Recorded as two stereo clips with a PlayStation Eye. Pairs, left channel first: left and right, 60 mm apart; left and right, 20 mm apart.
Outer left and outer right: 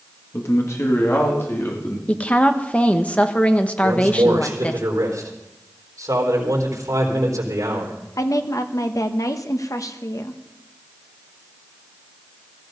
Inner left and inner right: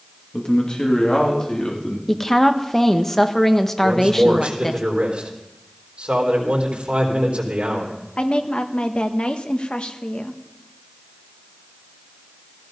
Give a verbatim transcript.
But the materiality of the He cannot feign suffering and starvation like this. Once more, she lifted her wrist, saw that it wanted five minutes of the hour. I'd make up my bed nice and fresh for you.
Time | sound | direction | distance
0.3 | a man speaking | 50° left (ahead or behind) | 2.5 m
2.1 | a woman speaking | 20° left (ahead or behind) | 1.4 m
3.8 | a man speaking | 65° right (ahead or behind) | 4 m
8.2 | a woman speaking | 65° left (ahead or behind) | 1.2 m